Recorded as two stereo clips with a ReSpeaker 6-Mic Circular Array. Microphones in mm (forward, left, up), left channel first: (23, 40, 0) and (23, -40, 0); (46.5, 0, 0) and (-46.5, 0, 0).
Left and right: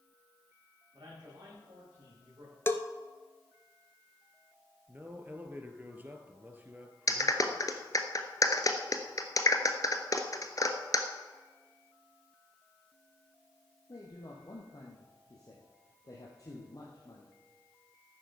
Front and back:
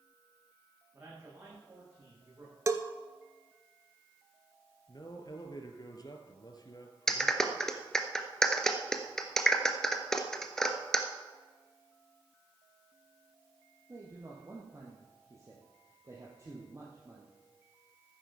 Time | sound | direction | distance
0.9 | a man speaking | 120° right | 8 m
2.7 | a bell | 140° left | 1.0 m
4.9 | a man speaking | 30° right | 1.9 m
7.1 | a clap | 80° left | 1.4 m
13.9 | a man speaking | 125° left | 2.5 m